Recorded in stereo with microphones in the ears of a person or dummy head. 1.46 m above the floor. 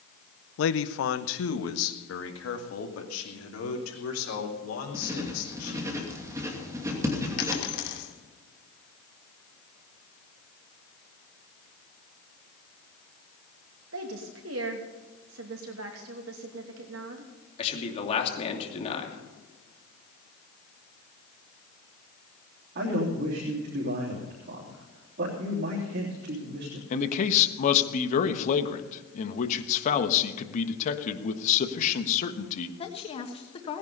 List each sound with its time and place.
0.6 s a man speaking: 65° left (ahead or behind), 0.7 m; by 5.9 s 85° left, 5 m
4.9 s writing: 15° right (ahead or behind), 2.5 m
7.4 s a dropped coin: 60° left (ahead or behind), 1.8 m
13.9 s a woman speaking: 85° right, 2.5 m
17.6 s a man speaking: 35° left (ahead or behind), 3 m
22.8 s a man speaking: 65° right (ahead or behind), 3.5 m
26.9 s a man speaking: 45° left (ahead or behind), 1.3 m
32.8 s a woman speaking: 30° left (ahead or behind), 1.3 m